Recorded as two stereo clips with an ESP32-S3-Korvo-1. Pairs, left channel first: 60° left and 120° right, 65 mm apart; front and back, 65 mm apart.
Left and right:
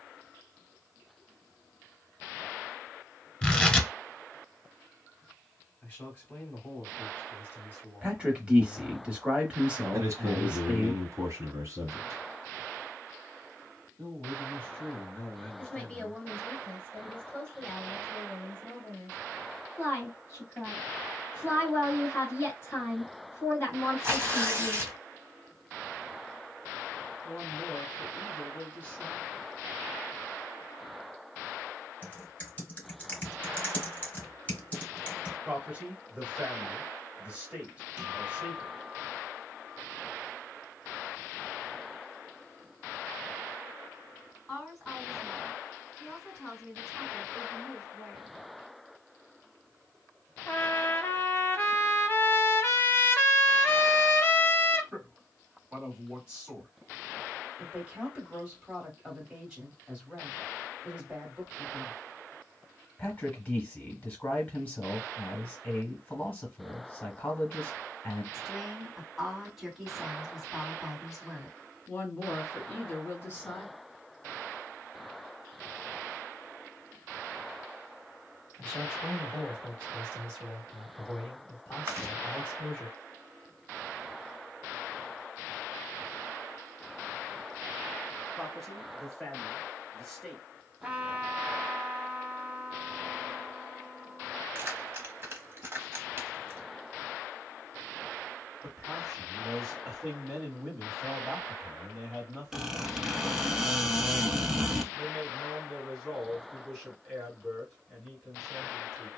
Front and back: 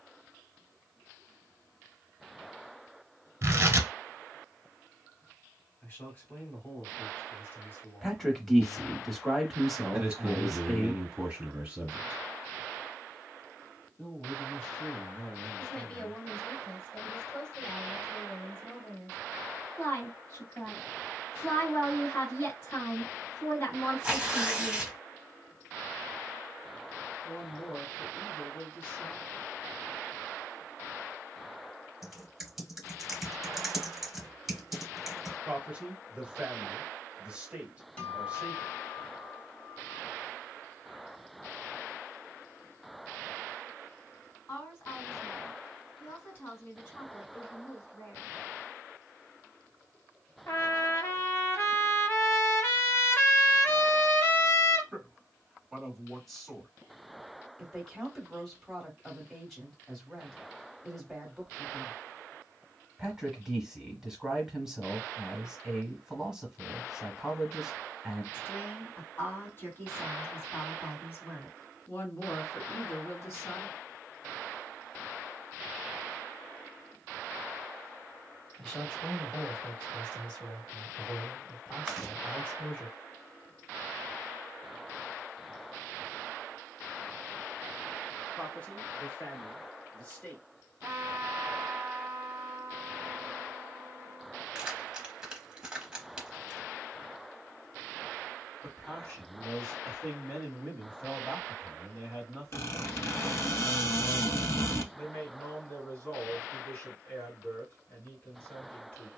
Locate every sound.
3.4 s tearing paper: 135° left, 0.7 m
5.8 s a man speaking: 20° left, 1.7 m
8.0 s a man speaking: 80° right, 0.9 m
9.9 s a man speaking: 125° right, 1.3 m
14.0 s a man speaking: 5° left, 1.3 m
15.6 s a woman speaking: 30° left, 1.0 m
19.8 s a woman speaking: 25° left, 1.2 m
24.0 s tearing paper: 105° right, 1.7 m
27.2 s a woman speaking: 15° left, 1.7 m
32.0 s typing on a keyboard: 100° left, 1.0 m
35.5 s a man speaking: 150° right, 1.0 m
38.0 s a guitar: 55° right, 1.7 m
44.5 s a woman speaking: 25° right, 1.8 m
50.5 s a trumpet: 25° left, 0.6 m
54.9 s a man speaking: 80° right, 1.2 m
57.6 s a woman speaking: 80° right, 1.4 m
63.0 s a man speaking: 110° left, 1.1 m
68.3 s a woman speaking: 35° right, 1.9 m
71.9 s a woman speaking: 15° left, 1.8 m
78.6 s a man speaking: 10° left, 1.0 m
81.9 s chewing: 90° right, 1.3 m
88.4 s a man speaking: 5° right, 1.6 m
90.8 s a trumpet: straight behind, 0.6 m
94.5 s keys jangling: 110° right, 0.8 m
98.6 s a man speaking: 35° right, 1.9 m
102.5 s a squeak: 40° right, 0.7 m
104.9 s a man speaking: 20° right, 2.0 m